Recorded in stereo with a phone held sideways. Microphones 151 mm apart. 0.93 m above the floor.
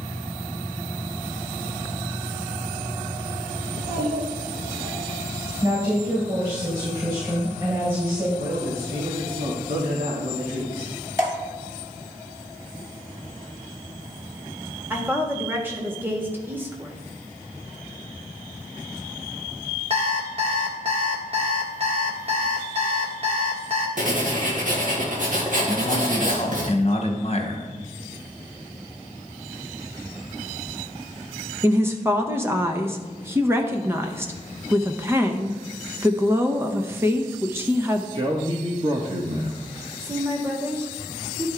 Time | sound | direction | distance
3.7 | a child speaking | 60° right (ahead or behind) | 4.5 m
5.6 | a woman speaking | 35° right (ahead or behind) | 4 m
8.4 | a man speaking | 65° right (ahead or behind) | 1.8 m
11.2 | dripping | 20° right (ahead or behind) | 2.5 m
14.9 | a woman speaking | 15° right (ahead or behind) | 1.6 m
19.9 | an alarm clock | 40° right (ahead or behind) | 1.2 m
24.0 | writing | 60° right (ahead or behind) | 1.7 m
25.7 | a man speaking | 45° left (ahead or behind) | 1.2 m
31.6 | a woman speaking | 15° right (ahead or behind) | 0.8 m
38.1 | a man speaking | 35° right (ahead or behind) | 0.9 m
40.0 | a woman speaking | 15° right (ahead or behind) | 1.7 m